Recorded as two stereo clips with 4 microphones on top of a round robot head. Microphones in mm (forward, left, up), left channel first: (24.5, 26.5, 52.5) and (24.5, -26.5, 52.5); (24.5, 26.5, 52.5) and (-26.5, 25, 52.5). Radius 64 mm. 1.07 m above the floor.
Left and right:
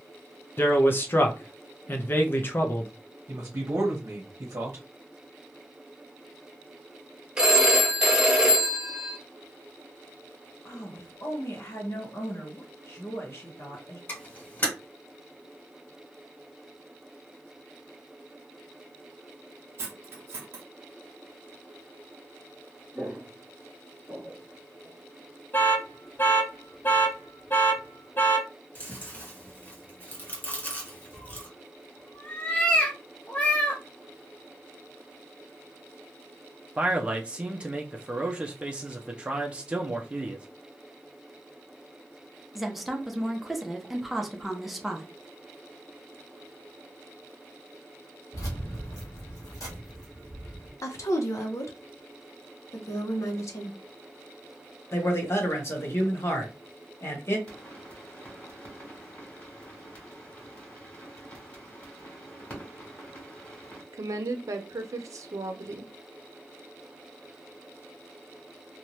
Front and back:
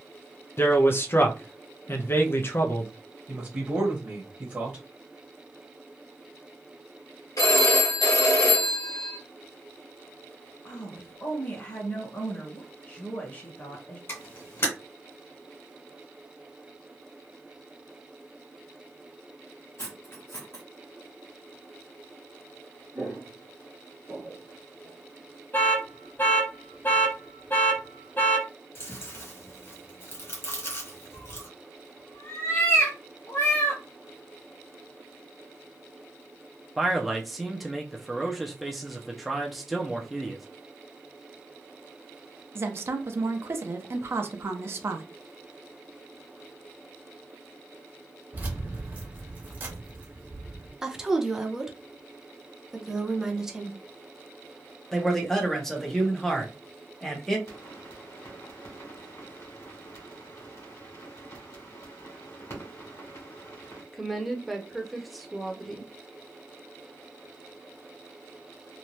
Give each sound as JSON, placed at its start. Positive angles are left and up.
{"t": 0.6, "sound": "a man speaking", "azimuth_deg": 45, "distance_m": 0.5}
{"t": 3.3, "sound": "a man speaking", "azimuth_deg": -125, "distance_m": 0.9}
{"t": 7.4, "sound": "a phone ringing", "azimuth_deg": -10, "distance_m": 1.0}
{"t": 10.7, "sound": "a woman speaking", "azimuth_deg": 60, "distance_m": 1.1}
{"t": 14.1, "sound": "a camera shutter", "azimuth_deg": 40, "distance_m": 1.8}
{"t": 19.8, "sound": "cutlery clinking", "azimuth_deg": -55, "distance_m": 0.5}
{"t": 22.9, "sound": "footsteps", "azimuth_deg": -140, "distance_m": 1.1}
{"t": 25.5, "sound": "an alarm", "azimuth_deg": 50, "distance_m": 1.0}
{"t": 28.8, "sound": "chewing", "azimuth_deg": 40, "distance_m": 1.8}
{"t": 31.1, "sound": "a cat meowing", "azimuth_deg": 35, "distance_m": 0.5}
{"t": 36.8, "sound": "a man speaking", "azimuth_deg": -95, "distance_m": 0.5}
{"t": 42.5, "sound": "a woman speaking", "azimuth_deg": -175, "distance_m": 0.7}
{"t": 48.3, "sound": "keys jangling", "azimuth_deg": 130, "distance_m": 0.8}
{"t": 50.8, "sound": "a woman speaking", "azimuth_deg": 105, "distance_m": 0.8}
{"t": 54.9, "sound": "a man speaking", "azimuth_deg": 80, "distance_m": 1.2}
{"t": 57.5, "sound": "a pop", "azimuth_deg": 30, "distance_m": 1.6}
{"t": 63.9, "sound": "a woman speaking", "azimuth_deg": -90, "distance_m": 0.6}